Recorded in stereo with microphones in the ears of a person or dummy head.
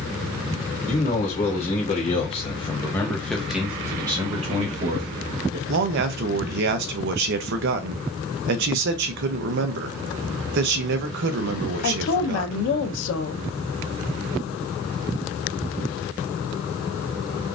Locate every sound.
0.9 s a man speaking: 50° left (ahead or behind), 1.7 m; by 5.6 s 60° right (ahead or behind), 1.4 m
5.7 s a man speaking: 65° right (ahead or behind), 0.5 m
11.8 s a woman speaking: 70° left (ahead or behind), 0.7 m